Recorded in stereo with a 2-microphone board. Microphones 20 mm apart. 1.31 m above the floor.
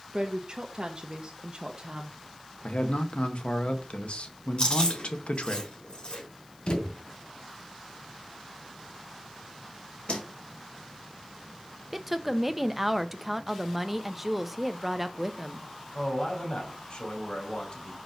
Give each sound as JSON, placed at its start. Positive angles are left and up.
{"t": 0.1, "sound": "a woman speaking", "side_deg": -40, "distance_m": 0.9}
{"t": 2.6, "sound": "a man speaking", "side_deg": 85, "distance_m": 1.2}
{"t": 4.6, "sound": "chewing", "side_deg": 55, "distance_m": 3.5}
{"t": 6.7, "sound": "a thud", "side_deg": 60, "distance_m": 2.5}
{"t": 10.1, "sound": "a whoosh", "side_deg": 70, "distance_m": 2.5}
{"t": 11.9, "sound": "a woman speaking", "side_deg": -10, "distance_m": 0.7}
{"t": 15.9, "sound": "a man speaking", "side_deg": 55, "distance_m": 3.5}